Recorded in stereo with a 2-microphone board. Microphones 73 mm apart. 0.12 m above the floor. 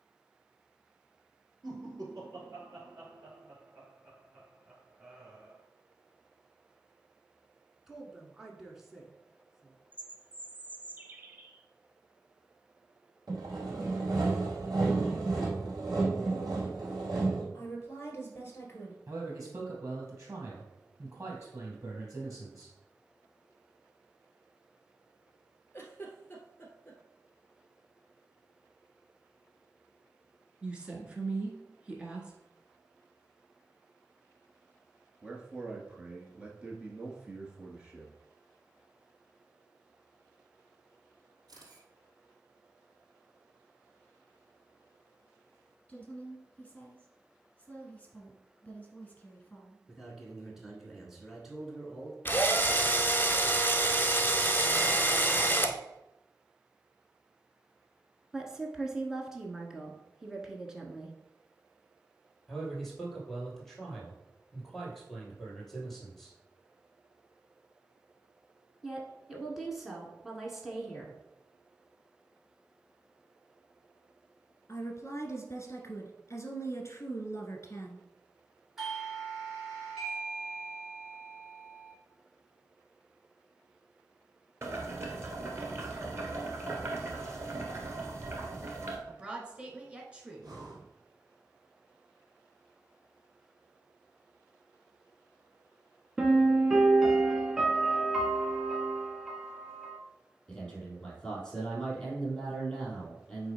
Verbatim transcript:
Told them, I dare say. I replied as best I could. However, he spoke up well at the trial, and quite explained Bernard's innocence. You sent for me? He asked. Wherefore I pray, let there be no fear for the ship. Gentlemen, he says. Slow he spoke, but his voice carried far. Without giving her time to answer, I told her all. But Sir Percy loved you, Margot, he repeated gently. However, he spoke up well at the trial, and quite explained Bernard's innocence. Yet it will do so while I stay here. I replied as best I could, as only a true lover can. A broad statement, yet true. It entered into my thoughts that I might end the matter now, and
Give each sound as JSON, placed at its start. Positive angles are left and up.
{"t": 1.6, "sound": "laughter", "side_deg": -60, "distance_m": 2.5}
{"t": 7.9, "sound": "a woman speaking", "side_deg": -5, "distance_m": 1.2}
{"t": 9.9, "sound": "a bird", "side_deg": -25, "distance_m": 0.6}
{"t": 13.3, "sound": "sawing", "side_deg": -70, "distance_m": 3.0}
{"t": 17.5, "sound": "a woman speaking", "side_deg": 35, "distance_m": 2.5}
{"t": 19.1, "sound": "a man speaking", "side_deg": -45, "distance_m": 3.0}
{"t": 25.7, "sound": "a giggle", "side_deg": 30, "distance_m": 1.3}
{"t": 30.6, "sound": "a woman speaking", "side_deg": -15, "distance_m": 1.4}
{"t": 35.2, "sound": "a man speaking", "side_deg": -15, "distance_m": 1.8}
{"t": 41.5, "sound": "a camera shutter", "side_deg": -65, "distance_m": 2.5}
{"t": 45.9, "sound": "a woman speaking", "side_deg": 20, "distance_m": 1.4}
{"t": 49.9, "sound": "a man speaking", "side_deg": -5, "distance_m": 1.7}
{"t": 52.2, "sound": "a drill", "side_deg": 25, "distance_m": 0.6}
{"t": 58.3, "sound": "a woman speaking", "side_deg": -10, "distance_m": 1.2}
{"t": 62.5, "sound": "a man speaking", "side_deg": 5, "distance_m": 2.5}
{"t": 68.8, "sound": "a woman speaking", "side_deg": -5, "distance_m": 1.5}
{"t": 74.7, "sound": "a woman speaking", "side_deg": 40, "distance_m": 1.5}
{"t": 78.8, "sound": "a doorbell", "side_deg": -5, "distance_m": 1.9}
{"t": 84.6, "sound": "boiling", "side_deg": -40, "distance_m": 1.6}
{"t": 89.1, "sound": "a woman speaking", "side_deg": -15, "distance_m": 1.2}
{"t": 90.4, "sound": "breathing", "side_deg": -65, "distance_m": 2.5}
{"t": 96.2, "sound": "a piano", "side_deg": -10, "distance_m": 1.1}
{"t": 100.5, "sound": "a man speaking", "side_deg": 15, "distance_m": 3.5}